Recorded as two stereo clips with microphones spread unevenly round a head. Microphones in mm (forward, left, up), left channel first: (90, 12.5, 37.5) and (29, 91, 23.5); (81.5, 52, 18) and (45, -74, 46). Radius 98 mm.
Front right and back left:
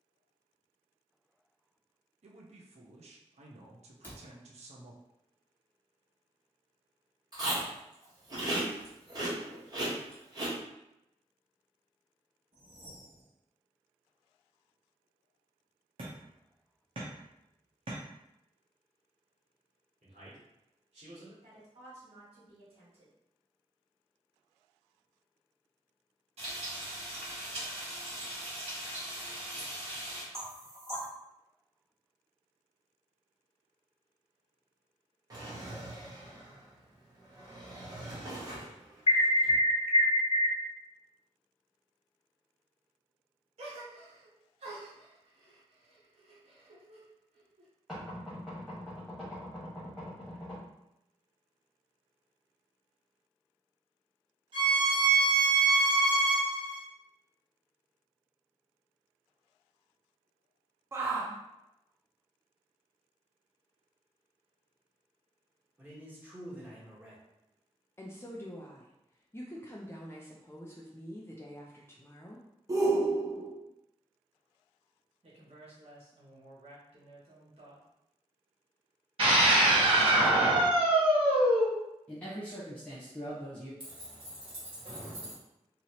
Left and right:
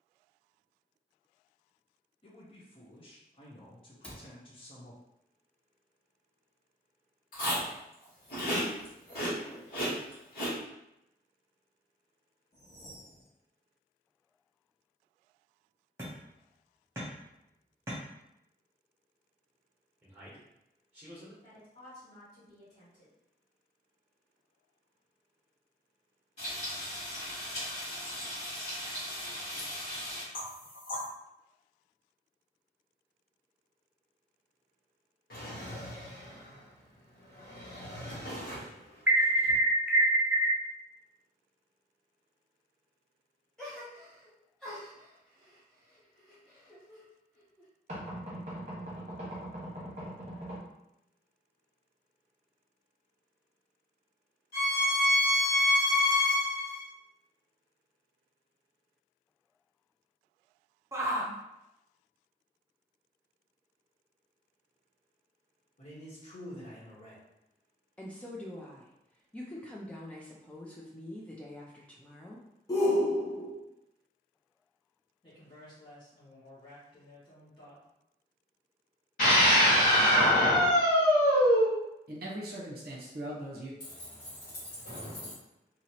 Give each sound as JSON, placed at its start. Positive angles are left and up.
{"t": 2.2, "sound": "a man speaking", "azimuth_deg": 130, "distance_m": 0.6}
{"t": 4.0, "sound": "a cupboard door", "azimuth_deg": -25, "distance_m": 0.8}
{"t": 7.3, "sound": "chewing", "azimuth_deg": 80, "distance_m": 1.6}
{"t": 12.5, "sound": "a whoosh", "azimuth_deg": 125, "distance_m": 1.5}
{"t": 16.0, "sound": "hammering", "azimuth_deg": 175, "distance_m": 0.6}
{"t": 20.0, "sound": "a man speaking", "azimuth_deg": 170, "distance_m": 1.2}
{"t": 21.4, "sound": "a woman speaking", "azimuth_deg": 120, "distance_m": 1.9}
{"t": 26.4, "sound": "frying", "azimuth_deg": 125, "distance_m": 1.9}
{"t": 30.3, "sound": "knocking", "azimuth_deg": 65, "distance_m": 1.7}
{"t": 35.3, "sound": "a drawer", "azimuth_deg": 80, "distance_m": 1.1}
{"t": 39.1, "sound": "an alarm", "azimuth_deg": -30, "distance_m": 0.7}
{"t": 43.6, "sound": "a gasp", "azimuth_deg": 160, "distance_m": 0.6}
{"t": 47.9, "sound": "knocking", "azimuth_deg": -140, "distance_m": 0.9}
{"t": 54.5, "sound": "a violin", "azimuth_deg": 95, "distance_m": 1.7}
{"t": 60.9, "sound": "a shout", "azimuth_deg": 175, "distance_m": 0.6}
{"t": 65.8, "sound": "a man speaking", "azimuth_deg": 60, "distance_m": 1.7}
{"t": 68.0, "sound": "a woman speaking", "azimuth_deg": 15, "distance_m": 0.5}
{"t": 72.7, "sound": "a shout", "azimuth_deg": 105, "distance_m": 0.6}
{"t": 75.2, "sound": "a man speaking", "azimuth_deg": 130, "distance_m": 1.4}
{"t": 79.2, "sound": "a scream", "azimuth_deg": 100, "distance_m": 1.8}
{"t": 82.1, "sound": "a man speaking", "azimuth_deg": -135, "distance_m": 0.8}
{"t": 83.8, "sound": "keys jangling", "azimuth_deg": 100, "distance_m": 1.7}